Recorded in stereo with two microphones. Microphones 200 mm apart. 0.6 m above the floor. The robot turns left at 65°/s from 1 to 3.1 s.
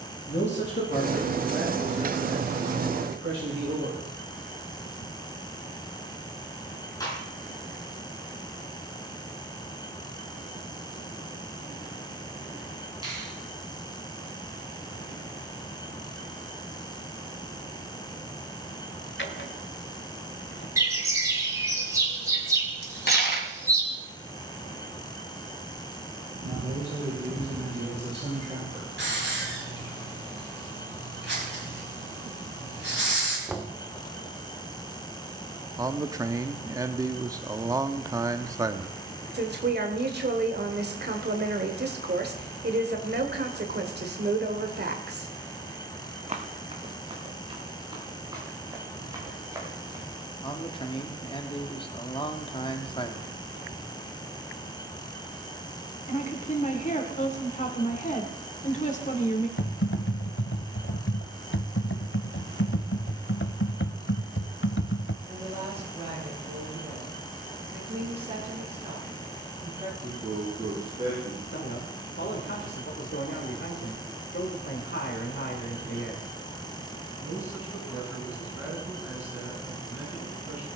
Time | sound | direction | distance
0.3 | a man speaking | 65° left | 7 m
7.0 | a gunshot | 20° left (ahead or behind) | 3.5 m
13.0 | a finger snap | 20° right (ahead or behind) | 5.5 m
19.2 | a drawer | 70° left (ahead or behind) | 1.2 m
20.8 | a bird | 15° right (ahead or behind) | 3 m
22.8 | a dropped coin | 55° left (ahead or behind) | 2.5 m
26.4 | a man speaking | 35° right (ahead or behind) | 9.5 m
29.0 | a hiss | 70° right (ahead or behind) | 4.5 m
33.5 | knocking | 5° right (ahead or behind) | 1.1 m
35.8 | a man speaking | 15° right (ahead or behind) | 0.7 m
39.3 | a woman speaking | 55° right (ahead or behind) | 1.8 m
46.3 | running footsteps | 35° right (ahead or behind) | 1.9 m
50.4 | a man speaking | 25° left (ahead or behind) | 1.2 m
56.1 | a woman speaking | 40° left (ahead or behind) | 2 m
59.6 | typing on a keyboard | 75° left (ahead or behind) | 0.7 m
65.2 | a woman speaking | 35° right (ahead or behind) | 8 m
70.0 | a man speaking | 25° right (ahead or behind) | 8.5 m
71.5 | a man speaking | 60° left (ahead or behind) | 2.5 m
77.2 | a man speaking | 10° right (ahead or behind) | 7 m